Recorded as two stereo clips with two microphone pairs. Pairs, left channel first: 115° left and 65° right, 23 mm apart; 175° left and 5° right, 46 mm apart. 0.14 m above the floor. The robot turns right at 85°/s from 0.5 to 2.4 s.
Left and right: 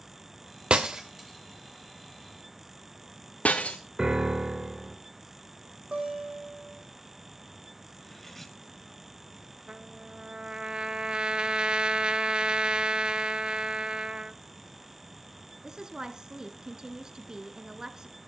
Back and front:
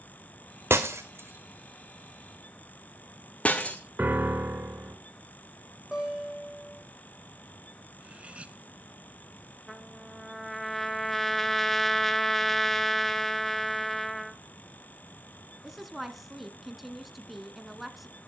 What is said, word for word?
This is why sleep continues to be in the lexicon.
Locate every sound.
0.7 s breaking glass: 35° right, 1.5 m; by 3.8 s 110° left, 1.5 m
4.0 s a piano: 25° right, 1.1 m
5.9 s a guitar: 90° right, 5.5 m
8.0 s cutlery clinking: 35° left, 1.0 m
9.7 s a trumpet: 100° right, 0.6 m
15.6 s a woman speaking: 90° right, 1.2 m